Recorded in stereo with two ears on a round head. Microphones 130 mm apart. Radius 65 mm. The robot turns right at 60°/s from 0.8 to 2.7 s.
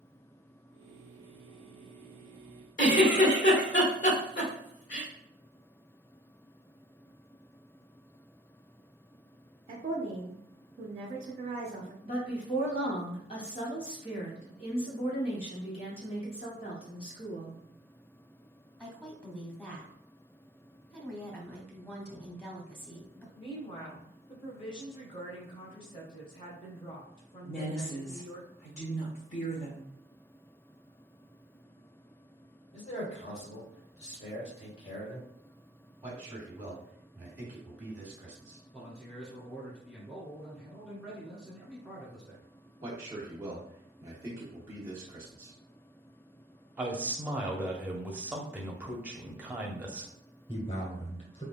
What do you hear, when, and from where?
2.8 s a giggle: 55° left (ahead or behind), 1.9 m
9.7 s a woman speaking: 35° right (ahead or behind), 1.4 m
12.0 s a woman speaking: 40° left (ahead or behind), 1.6 m
18.8 s a woman speaking: 15° left (ahead or behind), 1.0 m
23.4 s a woman speaking: 35° left (ahead or behind), 1.4 m
27.4 s a woman speaking: 50° left (ahead or behind), 1.5 m
32.7 s a man speaking: 50° left (ahead or behind), 2.0 m
36.0 s a man speaking: 10° right (ahead or behind), 1.9 m
38.7 s a man speaking: 5° left (ahead or behind), 1.3 m
42.8 s a man speaking: 20° right (ahead or behind), 1.0 m
46.8 s a man speaking: 10° right (ahead or behind), 0.8 m
50.5 s a man speaking: 40° left (ahead or behind), 1.9 m